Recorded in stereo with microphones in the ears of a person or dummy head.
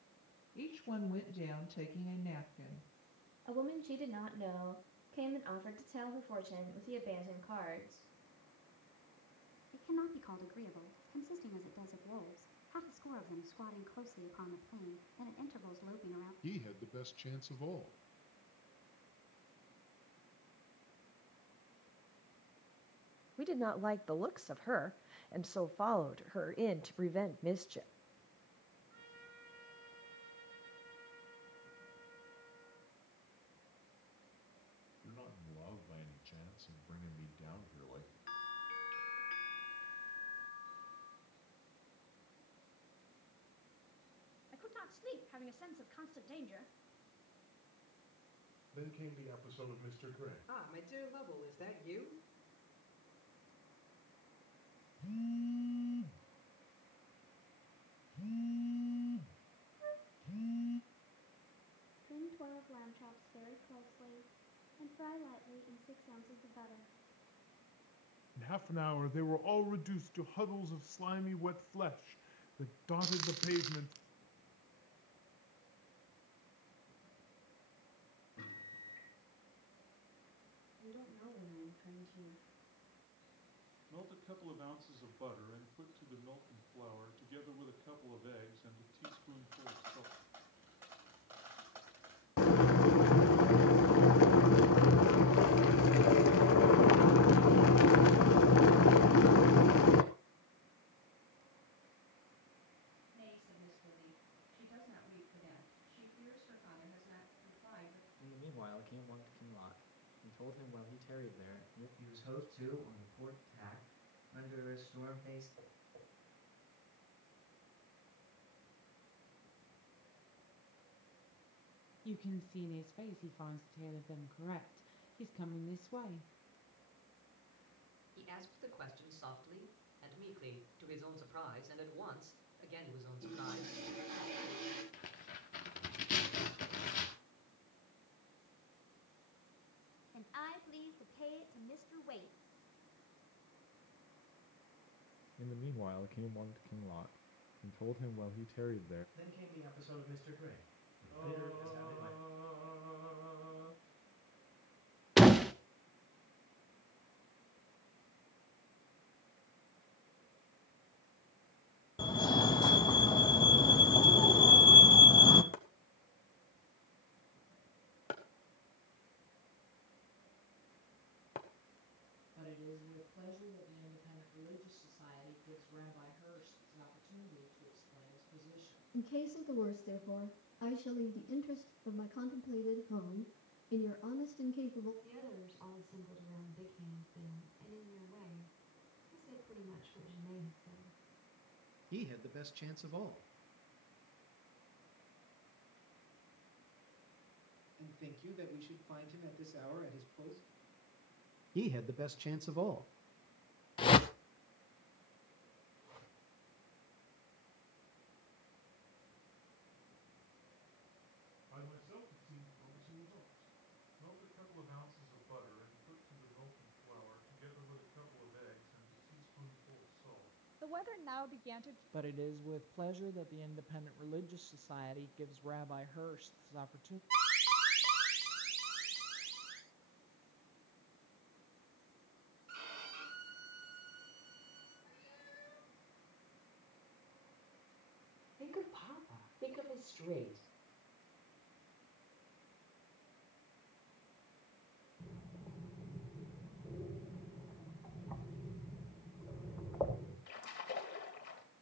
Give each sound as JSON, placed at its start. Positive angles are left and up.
{"t": 0.6, "sound": "a woman speaking", "side_deg": 45, "distance_m": 2.0}
{"t": 3.5, "sound": "a woman speaking", "side_deg": -40, "distance_m": 3.0}
{"t": 9.7, "sound": "a woman speaking", "side_deg": 75, "distance_m": 2.5}
{"t": 16.4, "sound": "a man speaking", "side_deg": 30, "distance_m": 1.4}
{"t": 23.4, "sound": "a woman speaking", "side_deg": -5, "distance_m": 0.7}
{"t": 28.9, "sound": "a trumpet", "side_deg": -55, "distance_m": 6.0}
{"t": 35.0, "sound": "a man speaking", "side_deg": 30, "distance_m": 3.0}
{"t": 38.3, "sound": "a bell", "side_deg": 40, "distance_m": 3.0}
{"t": 44.5, "sound": "a woman speaking", "side_deg": 0, "distance_m": 2.5}
{"t": 48.7, "sound": "a man speaking", "side_deg": -25, "distance_m": 7.0}
{"t": 50.5, "sound": "a woman speaking", "side_deg": 40, "distance_m": 5.0}
{"t": 55.0, "sound": "a phone buzzing", "side_deg": 30, "distance_m": 1.5}
{"t": 59.8, "sound": "a flute", "side_deg": -65, "distance_m": 1.2}
{"t": 62.0, "sound": "a woman speaking", "side_deg": 20, "distance_m": 3.0}
{"t": 68.4, "sound": "a man speaking", "side_deg": 45, "distance_m": 1.0}
{"t": 73.0, "sound": "a crack", "side_deg": -80, "distance_m": 1.2}
{"t": 78.4, "sound": "a microwave", "side_deg": 75, "distance_m": 2.5}
{"t": 80.8, "sound": "a woman speaking", "side_deg": -65, "distance_m": 8.5}
{"t": 83.9, "sound": "a man speaking", "side_deg": -25, "distance_m": 3.0}
{"t": 89.0, "sound": "a dropped coin", "side_deg": -15, "distance_m": 3.0}
{"t": 92.4, "sound": "boiling", "side_deg": 65, "distance_m": 0.9}
{"t": 103.1, "sound": "a woman speaking", "side_deg": -60, "distance_m": 7.5}
{"t": 108.2, "sound": "a man speaking", "side_deg": 70, "distance_m": 2.5}
{"t": 112.0, "sound": "a man speaking", "side_deg": -50, "distance_m": 8.5}
{"t": 115.6, "sound": "tapping", "side_deg": -65, "distance_m": 8.0}
{"t": 122.0, "sound": "a woman speaking", "side_deg": 25, "distance_m": 1.1}
{"t": 128.2, "sound": "a man speaking", "side_deg": -80, "distance_m": 4.5}
{"t": 133.2, "sound": "a toilet flushing", "side_deg": -40, "distance_m": 10.0}
{"t": 134.9, "sound": "tearing paper", "side_deg": 45, "distance_m": 1.9}
{"t": 140.1, "sound": "a woman speaking", "side_deg": 65, "distance_m": 1.7}
{"t": 145.4, "sound": "a man speaking", "side_deg": 55, "distance_m": 0.6}
{"t": 149.2, "sound": "a man speaking", "side_deg": -75, "distance_m": 8.0}
{"t": 151.1, "sound": "singing", "side_deg": -70, "distance_m": 8.5}
{"t": 155.2, "sound": "a door slam", "side_deg": 0, "distance_m": 1.0}
{"t": 162.0, "sound": "a fire alarm", "side_deg": 15, "distance_m": 1.0}
{"t": 165.5, "sound": "chopping", "side_deg": 35, "distance_m": 1.1}
{"t": 172.3, "sound": "a woman speaking", "side_deg": -45, "distance_m": 9.0}
{"t": 178.9, "sound": "a woman speaking", "side_deg": 60, "distance_m": 2.0}
{"t": 185.0, "sound": "a woman speaking", "side_deg": -5, "distance_m": 7.0}
{"t": 191.9, "sound": "a man speaking", "side_deg": -55, "distance_m": 1.9}
{"t": 197.8, "sound": "a man speaking", "side_deg": -65, "distance_m": 3.5}
{"t": 201.6, "sound": "a man speaking", "side_deg": -20, "distance_m": 1.1}
{"t": 203.8, "sound": "a whoosh", "side_deg": 25, "distance_m": 0.7}
{"t": 205.8, "sound": "a whoosh", "side_deg": -10, "distance_m": 6.5}
{"t": 211.5, "sound": "a man speaking", "side_deg": -50, "distance_m": 7.5}
{"t": 214.0, "sound": "a man speaking", "side_deg": -75, "distance_m": 7.5}
{"t": 220.6, "sound": "a woman speaking", "side_deg": -20, "distance_m": 0.6}
{"t": 221.9, "sound": "a woman speaking", "side_deg": -25, "distance_m": 0.7}
{"t": 227.1, "sound": "an alarm", "side_deg": -55, "distance_m": 3.5}
{"t": 232.5, "sound": "a violin", "side_deg": -50, "distance_m": 6.0}
{"t": 234.8, "sound": "a cat meowing", "side_deg": 25, "distance_m": 4.5}
{"t": 238.4, "sound": "a woman speaking", "side_deg": -20, "distance_m": 5.5}
{"t": 245.0, "sound": "breathing", "side_deg": 5, "distance_m": 3.0}
{"t": 250.3, "sound": "a splash", "side_deg": 55, "distance_m": 2.5}